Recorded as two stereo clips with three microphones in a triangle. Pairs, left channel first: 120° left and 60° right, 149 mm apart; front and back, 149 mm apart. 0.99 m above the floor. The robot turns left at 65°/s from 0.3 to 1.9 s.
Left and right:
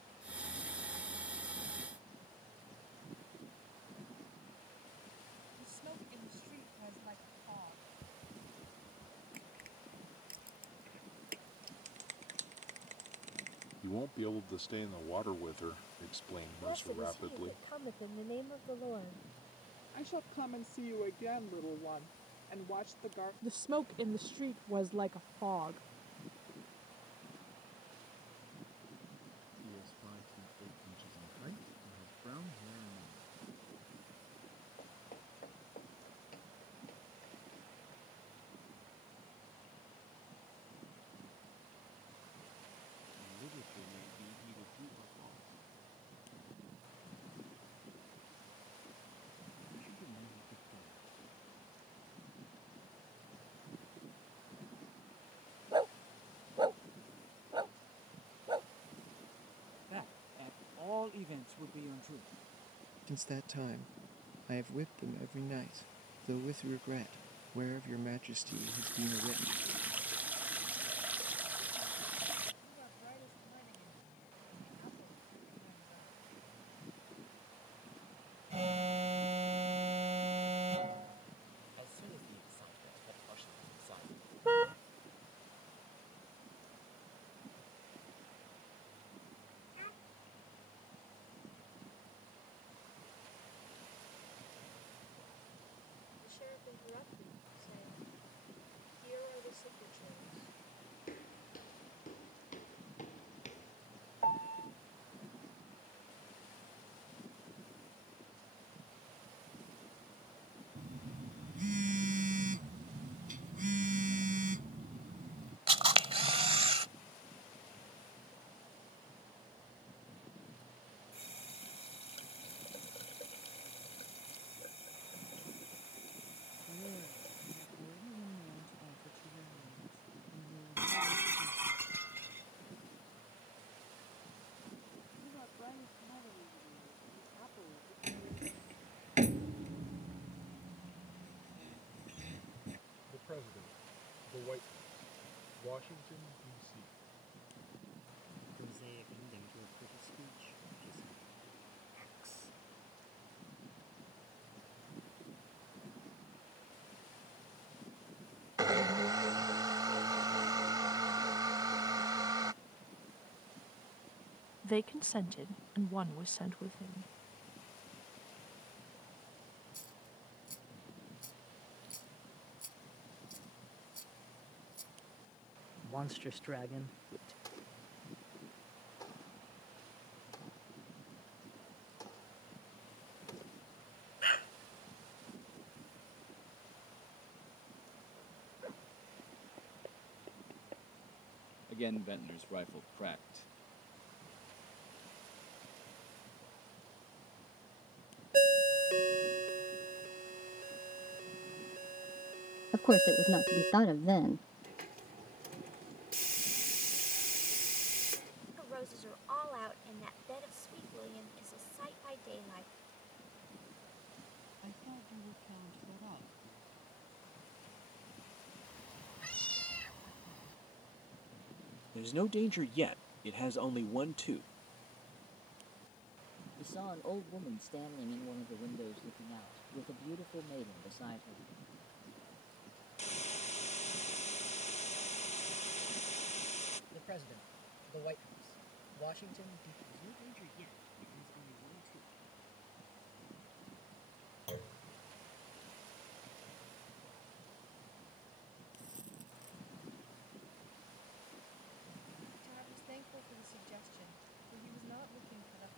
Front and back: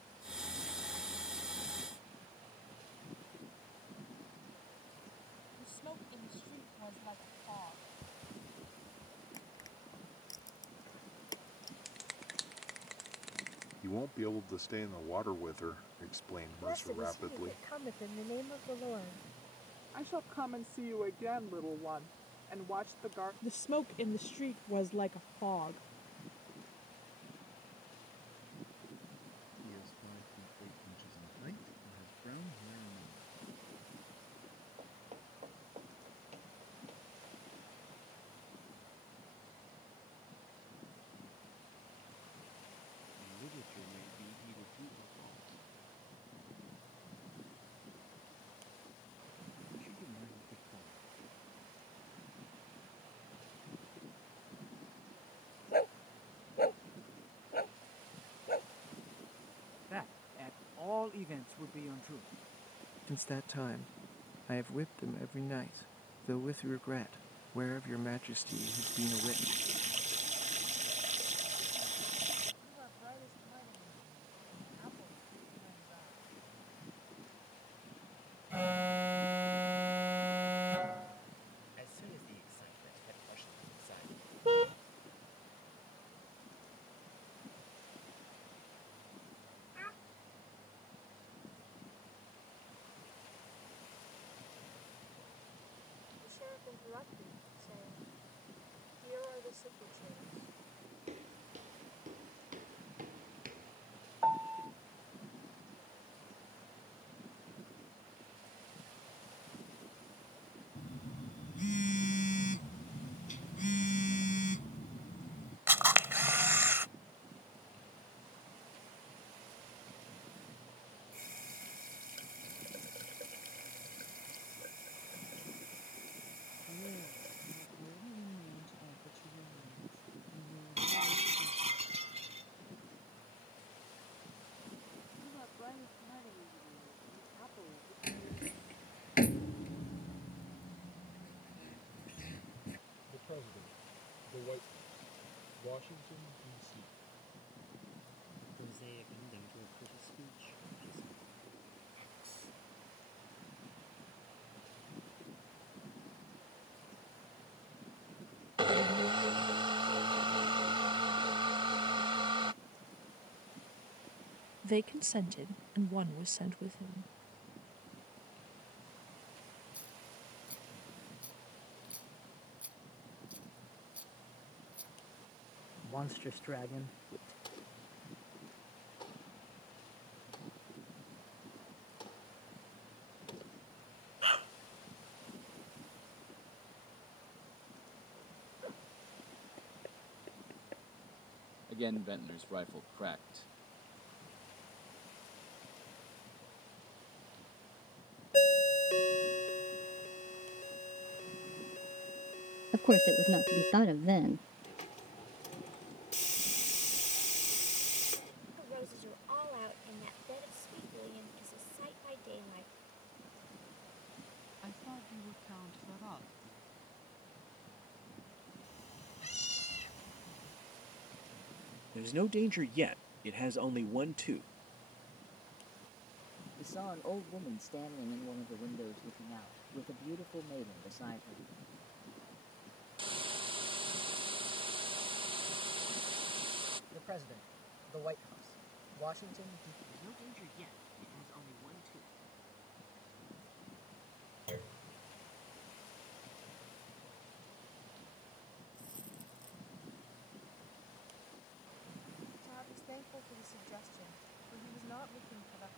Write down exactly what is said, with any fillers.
The smoke in the street was like fog. You won't be able to stay in the water with her, explained Mercer rapidly. Blessed is he that cometh in the name of the Lord. I shall come and see you again, little one, and watch the gar- The smoke in the street was like a fog. He is five feet eight inches in height and has brown hair and literature may be he will do or false. You should know what to call it. That, at all events, would be untrue. Since that time, I have whipped them every night, though with regret, whereof your majesty has been a witness. Interrupted, saying, "Here are the sickle chairs." President, the White House, Washington, D C Prosaic ending to a pretty speech, just X. They consented, and one was sent with him. Monstrous dragon. Again, Ventnor's rifle cracked. Of course, it was not to be thought of then. There's no danger yet. It has only one tooth. We saw an old woman standing in one of the windows looking out, with a beautiful maiden beside her. The President, the White House, Washington, D C There's no danger yet. It has only one tooth. For the suggestion, for he was not looking for that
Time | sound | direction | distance
5.6 | a woman speaking | 55° right | ?
8.0 | tapping | 140° left | ?
9.3 | crushing | 65° right | ?
11.8 | a finger snap | 90° right | ?
13.8 | a man speaking | 70° left | ?
16.6 | a woman speaking | 65° left | ?
19.9 | a woman speaking | 105° left | ?
23.4 | a woman speaking | 10° right | ?
29.6 | a man speaking | straight ahead | ?
34.8 | footsteps | 140° left | ?
43.2 | a man speaking | 25° right | ?
49.7 | a man speaking | 90° left | ?
55.7 | a dog barking | straight ahead | ?
59.9 | a man speaking | 100° right | ?
63.1 | a man speaking | 80° right | ?
68.5 | a running tap | 140° right | ?
72.6 | a woman speaking | 115° left | ?
78.5 | an alarm | 100° right | ?
81.8 | a man speaking | 10° right | ?
84.5 | a car horn | 135° right | ?
89.8 | a child speaking | 80° left | ?
96.2 | a woman speaking | 110° left | ?
101.1 | footsteps | 140° left | ?
104.2 | a piano | 100° left | ?
110.8 | a phone buzzing | 30° right | ?
115.7 | a camera shutter | 105° right | ?
121.1 | a running tap | 165° left | ?
126.7 | a woman speaking | 45° left | ?
130.8 | breaking glass | 135° right | ?
135.2 | a woman speaking | 65° left | ?
138.0 | a door slam | 25° right | ?
143.1 | a man speaking | 40° left | ?
148.4 | a man speaking | 30° right | ?
151.9 | whispering | 130° right | ?
158.6 | a blender | 125° right | ?
164.6 | a woman speaking | 160° right | ?
169.7 | a dropped coin | 100° left | ?
175.8 | a man speaking | 35° left | ?
177.4 | an explosion | 55° left | ?
184.2 | a dog barking | 130° left | ?
188.2 | a zipper | 120° right | ?
189.6 | knocking | 15° right | ?
191.7 | a man speaking | 135° left | ?
198.3 | a ringtone | 35° right | ?
202.7 | a woman speaking | straight behind | ?
204.6 | a hiss | 40° right | ?
208.6 | a woman speaking | 145° right | ?
214.6 | a woman speaking | 90° right | ?
218.6 | a cat meowing | 40° left | ?
221.9 | a man speaking | 165° left | ?
226.6 | a man speaking | 65° left | ?
233.0 | a hiss | 140° left | ?
236.9 | a man speaking | 110° left | ?
239.8 | a man speaking | 95° left | ?
244.5 | a clunk | 160° left | ?
248.8 | a dropped coin | 30° right | ?
252.4 | a woman speaking | 70° right | ?